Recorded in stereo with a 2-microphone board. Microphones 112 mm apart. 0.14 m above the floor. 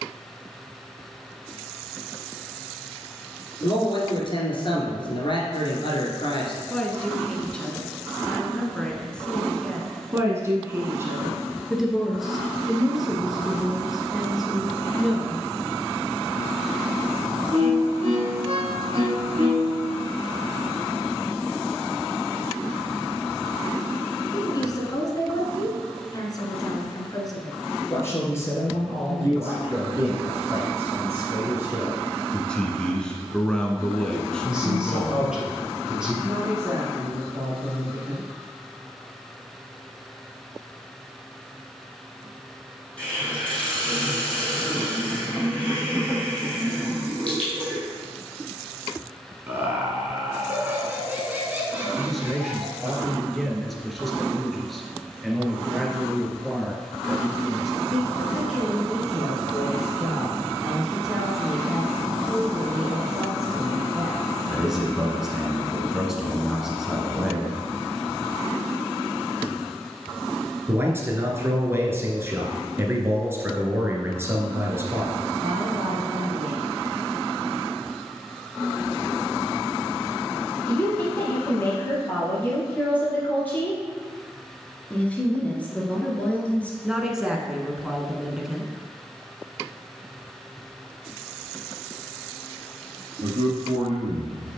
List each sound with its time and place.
3.6 s a man speaking: 50° left (ahead or behind), 2 m
6.7 s a woman speaking: 10° left (ahead or behind), 1.2 m
10.1 s a woman speaking: 25° right (ahead or behind), 1.1 m
11.7 s a woman speaking: centre (ahead or behind), 1.6 m
17.5 s a violin: 50° right (ahead or behind), 2 m
24.3 s a woman speaking: 35° left (ahead or behind), 1.4 m
27.9 s a woman speaking: 25° left (ahead or behind), 2.5 m
29.2 s a man speaking: 25° right (ahead or behind), 2.0 m
32.3 s a man speaking: 10° left (ahead or behind), 1.1 m
34.4 s a man speaking: 10° right (ahead or behind), 3 m
36.2 s a woman speaking: 30° right (ahead or behind), 1.8 m
43.0 s a hiss: 10° left (ahead or behind), 4 m
49.5 s laughter: 15° right (ahead or behind), 1.2 m
52.0 s a man speaking: centre (ahead or behind), 1.9 m
57.9 s a woman speaking: centre (ahead or behind), 1.5 m
64.5 s a man speaking: 5° right (ahead or behind), 1.8 m
70.7 s a man speaking: 20° right (ahead or behind), 1.6 m
75.4 s a woman speaking: 45° right (ahead or behind), 1.9 m
80.7 s a woman speaking: 15° left (ahead or behind), 3.5 m
84.9 s a woman speaking: 15° left (ahead or behind), 1.8 m
86.8 s a woman speaking: 5° right (ahead or behind), 1.2 m
93.2 s a man speaking: 60° right (ahead or behind), 2 m